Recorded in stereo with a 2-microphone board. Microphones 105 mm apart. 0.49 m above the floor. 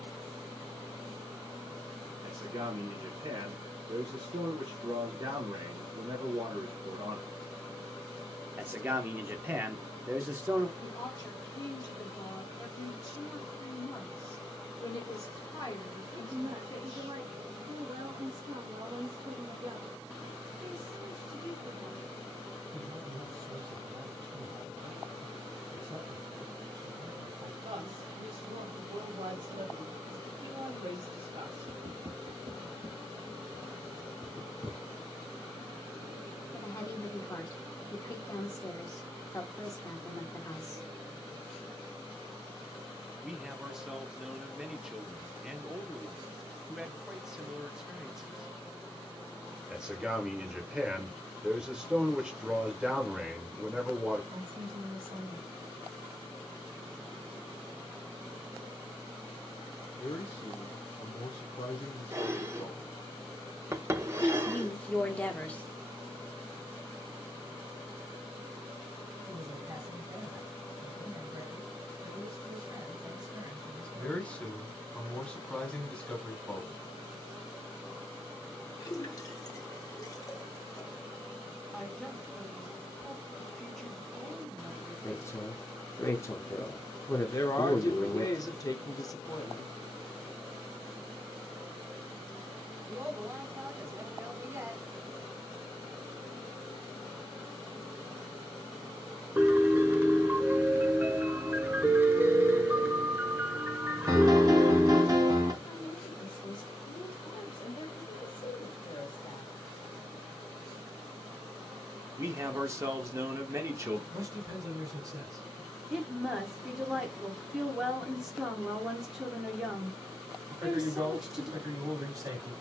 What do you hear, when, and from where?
2.2 s a man speaking: 45° right (ahead or behind), 1.6 m
8.6 s a man speaking: 20° right (ahead or behind), 0.7 m
10.8 s a woman speaking: 45° left (ahead or behind), 2 m
16.1 s a woman speaking: 55° right (ahead or behind), 1.4 m
22.7 s a man speaking: 45° right (ahead or behind), 2.5 m
27.6 s a woman speaking: 65° right (ahead or behind), 2 m
31.7 s footsteps: 75° right (ahead or behind), 1.8 m; by 34.8 s 5° right (ahead or behind), 1.5 m
36.5 s a woman speaking: 35° left (ahead or behind), 1.2 m
43.2 s a man speaking: 5° right (ahead or behind), 0.7 m
49.7 s a man speaking: 5° right (ahead or behind), 1.5 m
54.3 s a woman speaking: 55° right (ahead or behind), 2.0 m
59.9 s a man speaking: 45° left (ahead or behind), 1.0 m
62.1 s dishes clattering: 25° right (ahead or behind), 0.5 m
64.2 s a woman speaking: 15° left (ahead or behind), 0.8 m
69.3 s a man speaking: 40° right (ahead or behind), 2.5 m
74.0 s a man speaking: 10° left (ahead or behind), 1.4 m
78.8 s a splash: 35° left (ahead or behind), 0.7 m
81.7 s a woman speaking: 5° left (ahead or behind), 1.8 m
85.0 s a woman speaking: 30° left (ahead or behind), 0.7 m
87.3 s a man speaking: 35° left (ahead or behind), 0.8 m
92.9 s a woman speaking: 25° right (ahead or behind), 0.8 m
99.4 s a piano: 20° right (ahead or behind), 0.6 m
104.1 s a piano: 35° right (ahead or behind), 0.7 m
105.6 s a woman speaking: 50° left (ahead or behind), 1.4 m
112.2 s a man speaking: 30° right (ahead or behind), 0.7 m
114.1 s a man speaking: 40° right (ahead or behind), 2.5 m
115.9 s a woman speaking: 5° right (ahead or behind), 0.9 m
120.5 s a man speaking: 35° right (ahead or behind), 2.5 m